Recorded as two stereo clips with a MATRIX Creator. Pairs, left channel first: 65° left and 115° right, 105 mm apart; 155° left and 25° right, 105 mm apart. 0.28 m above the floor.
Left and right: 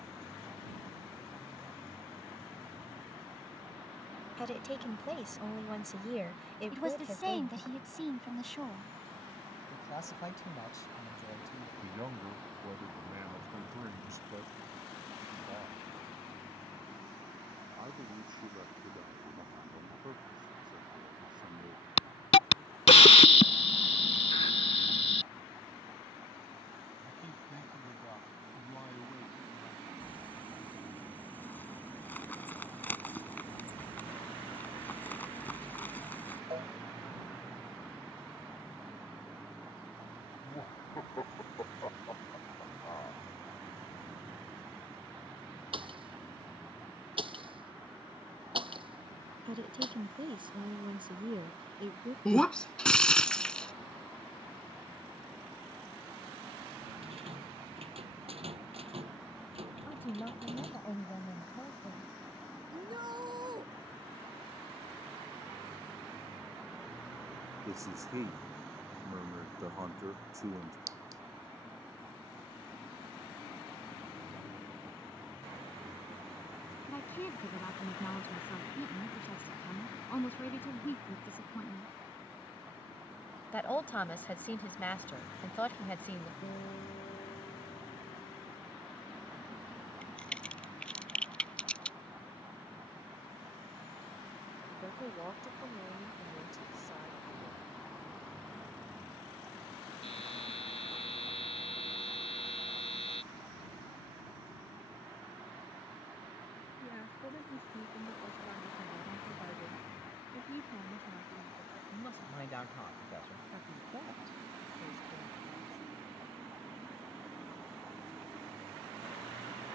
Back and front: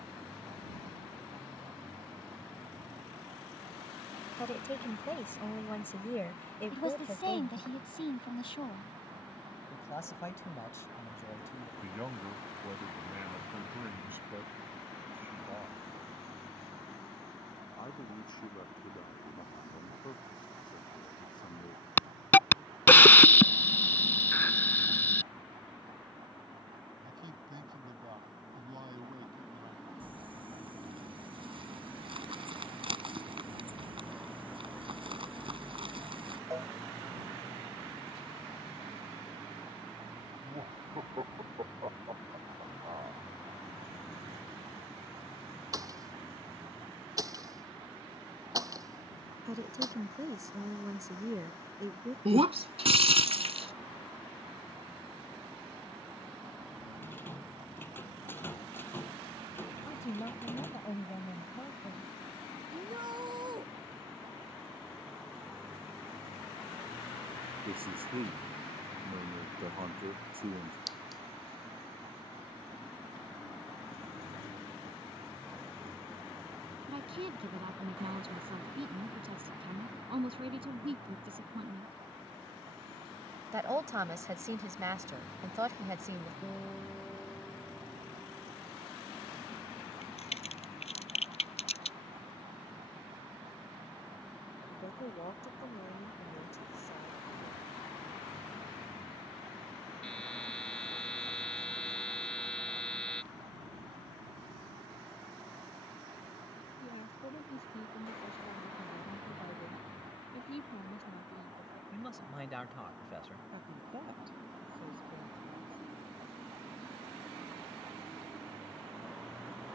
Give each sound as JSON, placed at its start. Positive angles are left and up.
{"t": 4.4, "sound": "a woman speaking", "azimuth_deg": 150}
{"t": 6.7, "sound": "a woman speaking", "azimuth_deg": 155}
{"t": 9.7, "sound": "a man speaking", "azimuth_deg": 105}
{"t": 11.8, "sound": "a man speaking", "azimuth_deg": -80}
{"t": 17.8, "sound": "a man speaking", "azimuth_deg": -155}
{"t": 22.0, "sound": "a hiss", "azimuth_deg": 90}
{"t": 27.1, "sound": "a man speaking", "azimuth_deg": 0}
{"t": 30.0, "sound": "crumpling", "azimuth_deg": 0}
{"t": 36.5, "sound": "a cowbell", "azimuth_deg": -85}
{"t": 40.4, "sound": "laughter", "azimuth_deg": 15}
{"t": 45.7, "sound": "a pop", "azimuth_deg": -80}
{"t": 49.5, "sound": "a woman speaking", "azimuth_deg": -80}
{"t": 52.2, "sound": "breaking glass", "azimuth_deg": -10}
{"t": 57.0, "sound": "a rattle", "azimuth_deg": -130}
{"t": 59.9, "sound": "a woman speaking", "azimuth_deg": 125}
{"t": 62.7, "sound": "a shout", "azimuth_deg": -65}
{"t": 67.7, "sound": "a man speaking", "azimuth_deg": -50}
{"t": 70.9, "sound": "a clink", "azimuth_deg": -110}
{"t": 76.9, "sound": "a woman speaking", "azimuth_deg": 0}
{"t": 83.5, "sound": "a woman speaking", "azimuth_deg": 10}
{"t": 86.4, "sound": "a guitar", "azimuth_deg": 75}
{"t": 90.0, "sound": "a crack", "azimuth_deg": 150}
{"t": 94.7, "sound": "a woman speaking", "azimuth_deg": 160}
{"t": 100.0, "sound": "a buzzer", "azimuth_deg": 75}
{"t": 106.8, "sound": "a woman speaking", "azimuth_deg": 140}
{"t": 111.9, "sound": "a man speaking", "azimuth_deg": 70}
{"t": 113.5, "sound": "a woman speaking", "azimuth_deg": -60}